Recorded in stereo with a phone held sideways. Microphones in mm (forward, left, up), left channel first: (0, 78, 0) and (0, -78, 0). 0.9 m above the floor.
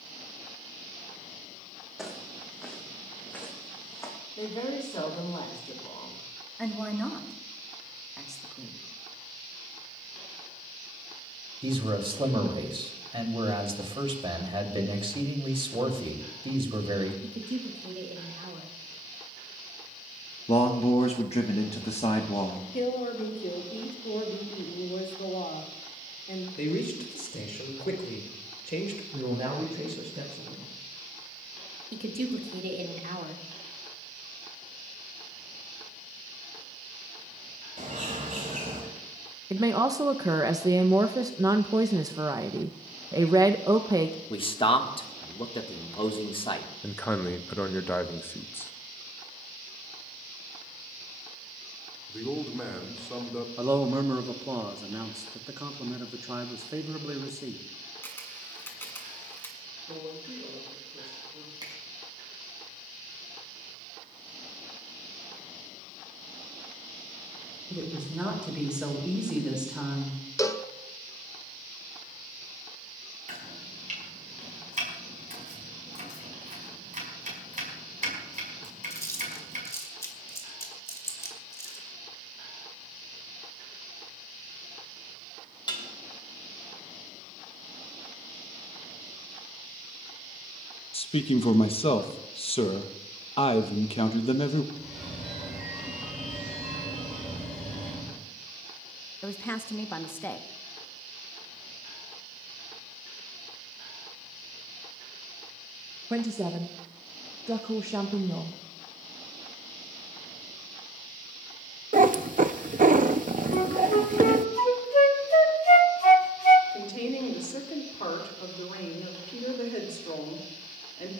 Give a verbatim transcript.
They very seldom lasted long. And why not? Asked the queen. These were of slimmer race, and whereas the first men had been exceedingly swarthy, these were very... You could duplicate it in an hour. Long boars were driven into the side wall. Kill or be killed, eat or be eaten was the law. And they reached the station quickly. Changed, we will now retrace our steps again. You could duplicate it in an hour. It may also occur as the amorphous, non-poisonous variety, a red, opaque... We stopped and looked at the imposing sight. And kindly put on your diving suits. The old man summed up... A low murmur of applause announced that the compliment of the tribe was favorably received. But it was not to be so easy this time. Speaking for myself, sir, I've encountered them every... It was passed to me by mistake. Twenty-seven. Draco champignon. Containing the second part of the reign of Peter the Headstrong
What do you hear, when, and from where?
2.0 s footsteps: centre (ahead or behind), 3 m; by 4.2 s 20° left (ahead or behind), 3.5 m
4.4 s a woman speaking: 35° left (ahead or behind), 7.5 m
6.6 s a woman speaking: 5° left (ahead or behind), 1.4 m
11.6 s a man speaking: 35° right (ahead or behind), 2.5 m
17.2 s a woman speaking: 55° right (ahead or behind), 1.3 m
20.5 s a man speaking: 45° left (ahead or behind), 1.0 m
22.7 s a woman speaking: 65° left (ahead or behind), 2 m
26.6 s a man speaking: 80° left, 3 m
29.1 s a man speaking: 45° right (ahead or behind), 7 m
31.9 s a woman speaking: 80° right, 1.9 m
37.8 s a bird: 60° right (ahead or behind), 4.5 m
39.5 s a woman speaking: 25° right (ahead or behind), 0.5 m
44.3 s a man speaking: 35° left (ahead or behind), 1.2 m
46.8 s a man speaking: 15° left (ahead or behind), 0.6 m
52.1 s a man speaking: centre (ahead or behind), 2.5 m
53.6 s a man speaking: 20° right (ahead or behind), 0.8 m
58.0 s a camera shutter: 15° left (ahead or behind), 2.5 m
59.9 s a woman speaking: 40° right (ahead or behind), 8 m
61.6 s a finger snap: 30° right (ahead or behind), 5.5 m
67.7 s a woman speaking: 5° right (ahead or behind), 3.5 m
70.4 s a cowbell: 20° left (ahead or behind), 0.6 m
73.3 s chopping: 60° right (ahead or behind), 5 m
78.9 s chewing: 20° left (ahead or behind), 2 m
85.7 s dishes clattering: 35° left (ahead or behind), 2.5 m
90.9 s a man speaking: 40° left (ahead or behind), 0.7 m
94.7 s a phone ringing: 5° right (ahead or behind), 8 m
99.2 s a woman speaking: 15° left (ahead or behind), 0.8 m
106.1 s a woman speaking: 20° right (ahead or behind), 0.7 m
111.9 s a cat meowing: 65° right (ahead or behind), 0.5 m
113.5 s a flute: 55° left (ahead or behind), 1.2 m
116.7 s a woman speaking: 60° left (ahead or behind), 2.5 m